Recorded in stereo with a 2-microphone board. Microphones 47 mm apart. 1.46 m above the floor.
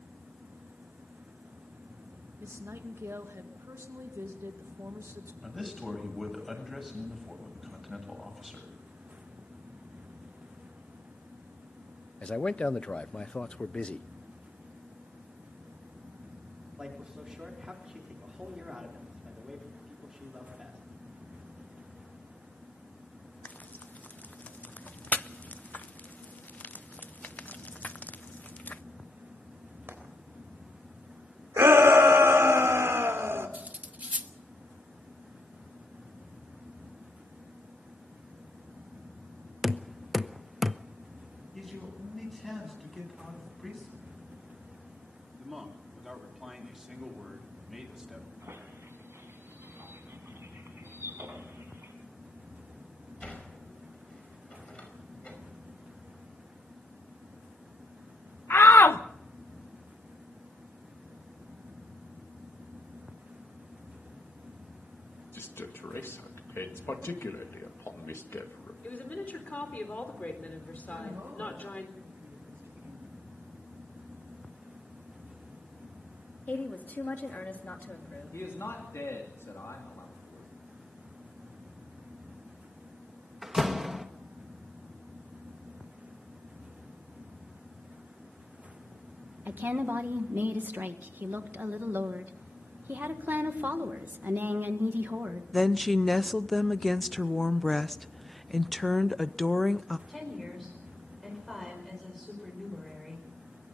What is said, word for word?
Miss Nightingale had personally visited the former subscriber. On this tour, he wore the undress uniform of a Continental officer. As I went down the drive, my thoughts were busy. Life was so short, how could she take a whole year out of it and spend away from the people she loved best? Is your only chance to get out of prison? The monk, without replying a single word, made the step. Ow! Sister Teresa depends particularly upon Miss Devereux. It was a miniature copy of all the great men in Versailles, oh. not giant. Haiti was too much in earnest not to improve. He is not dead, said I. A Cannabody made a strike. He looked a little lowered. He had a clan of followers, a nang a needy horde. Then she nestled them against her warm breast and turned adoring up. Ten years, and five as a supernumerary.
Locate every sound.
2.4 s a woman speaking: 80° right, 2 m
5.4 s a man speaking: centre (ahead or behind), 7.5 m
12.2 s a man speaking: 25° left (ahead or behind), 0.6 m
16.8 s a man speaking: 20° right (ahead or behind), 4 m
23.4 s frying: 40° left (ahead or behind), 0.6 m
29.9 s frying: 65° right (ahead or behind), 3.5 m
31.6 s a shout: 75° right (ahead or behind), 3.5 m
33.5 s cutlery clinking: 35° right (ahead or behind), 0.9 m
39.6 s knocking: 5° right (ahead or behind), 0.6 m
41.5 s a man speaking: 5° left (ahead or behind), 10 m
45.4 s a man speaking: 15° right (ahead or behind), 4 m
48.4 s a squeak: 65° right (ahead or behind), 4 m
53.2 s a sliding door: 30° left (ahead or behind), 5 m
58.5 s a shout: 60° left (ahead or behind), 0.8 m
65.3 s a man speaking: 65° left (ahead or behind), 2 m
68.8 s a woman speaking: 35° left (ahead or behind), 3.5 m
70.9 s a woman speaking: 65° right (ahead or behind), 6.5 m
76.5 s a woman speaking: 40° left (ahead or behind), 2.5 m
78.3 s a man speaking: 80° left, 3 m
83.4 s a door slam: 15° right (ahead or behind), 1.6 m
89.5 s a woman speaking: 50° right (ahead or behind), 1.6 m
95.5 s a woman speaking: 5° left (ahead or behind), 0.7 m
100.1 s a woman speaking: 5° left (ahead or behind), 5 m